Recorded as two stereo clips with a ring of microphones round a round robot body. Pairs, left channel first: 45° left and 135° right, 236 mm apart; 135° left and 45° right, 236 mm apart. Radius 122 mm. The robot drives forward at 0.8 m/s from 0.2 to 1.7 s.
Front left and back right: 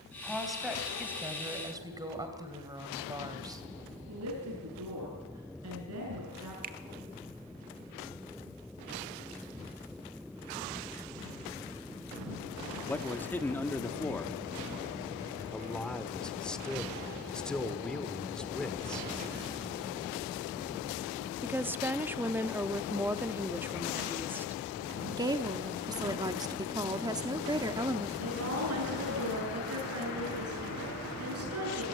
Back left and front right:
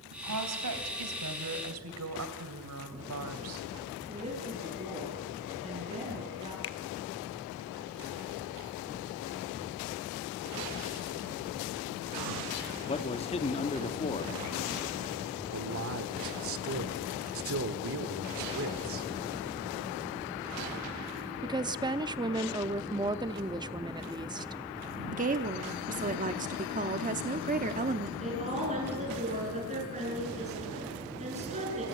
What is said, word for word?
Prospect is better as we go up the numerous bars. What was hidden under the floor? Alive, still, still wielding its wits. Because Spanish women are worth more than English women, at least. Gay woman, so it likes to be called, has no greater element.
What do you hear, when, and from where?
0.1 s a woman speaking: 40° right, 3.5 m; by 3.7 s 60° right, 2.5 m
4.1 s a woman speaking: 110° right, 6.5 m
6.6 s a finger snap: 170° left, 1.1 m
12.9 s a man speaking: 115° left, 1.1 m
15.5 s a man speaking: 40° right, 1.4 m
21.4 s a woman speaking: 70° right, 0.6 m
25.1 s a woman speaking: 70° right, 0.9 m
28.2 s a woman speaking: 110° right, 6.5 m